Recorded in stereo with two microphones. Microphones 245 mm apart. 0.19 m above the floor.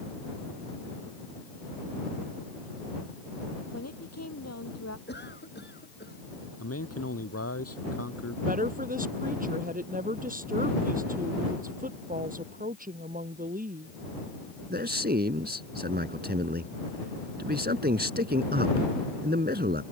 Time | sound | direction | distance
3.7 | a woman speaking | 80° left | ?
5.1 | a cough | 40° left (ahead or behind) | ?
6.6 | a man speaking | 65° left (ahead or behind) | ?
8.5 | a woman speaking | 35° right (ahead or behind) | ?
14.7 | a man speaking | 40° right (ahead or behind) | ?